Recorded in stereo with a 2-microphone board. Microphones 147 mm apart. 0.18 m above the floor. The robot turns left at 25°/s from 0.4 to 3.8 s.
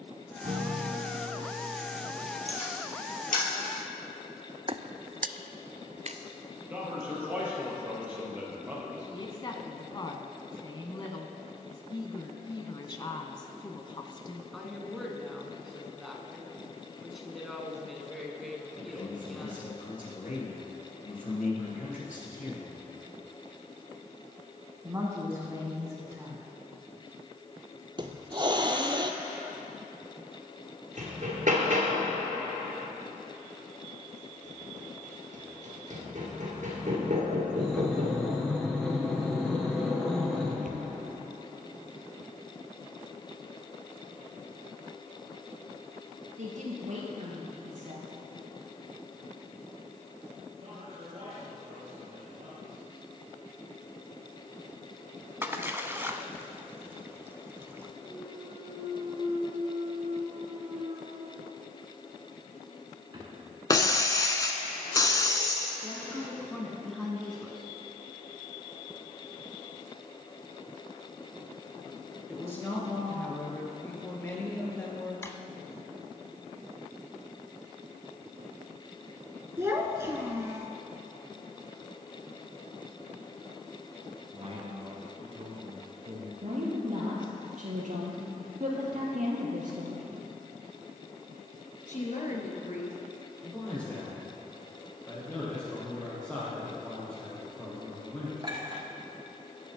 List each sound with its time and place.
0.4 s a guitar: 60° right, 3 m; by 2.4 s 110° right, 3 m
2.5 s a camera shutter: 50° left (ahead or behind), 3.5 m; by 3.5 s 70° left (ahead or behind), 3.5 m
4.7 s footsteps: 40° right (ahead or behind), 0.5 m; by 6.2 s 50° right (ahead or behind), 0.9 m
6.7 s a man speaking: 10° right (ahead or behind), 4 m
9.1 s a woman speaking: 30° left (ahead or behind), 1.3 m
14.5 s a woman speaking: centre (ahead or behind), 2 m
18.8 s a man speaking: 60° left (ahead or behind), 4 m
24.8 s a woman speaking: 20° right (ahead or behind), 1.6 m
28.0 s a hiss: 30° right (ahead or behind), 0.8 m
31.0 s hammering: 60° right (ahead or behind), 2.5 m
37.6 s breathing: 5° left (ahead or behind), 2.5 m
40.6 s a thud: 65° right (ahead or behind), 1.0 m
46.4 s a woman speaking: 55° right (ahead or behind), 4.5 m
50.6 s a man speaking: 45° right (ahead or behind), 4 m
55.4 s a splash: 15° right (ahead or behind), 0.7 m
58.0 s a clunk: 35° right (ahead or behind), 1.3 m
63.7 s breaking glass: 25° left (ahead or behind), 1.0 m
65.8 s a woman speaking: 5° left (ahead or behind), 1.5 m
72.3 s a woman speaking: 15° left (ahead or behind), 3.5 m
75.2 s a drawer: 20° left (ahead or behind), 0.8 m
79.6 s a child speaking: 20° right (ahead or behind), 1.3 m
84.3 s a man speaking: 45° right (ahead or behind), 2.5 m
86.4 s a woman speaking: 60° right (ahead or behind), 3.5 m
91.9 s a woman speaking: 60° left (ahead or behind), 2.5 m
93.4 s a man speaking: 10° left (ahead or behind), 4.5 m
98.4 s a clink: 30° right (ahead or behind), 2 m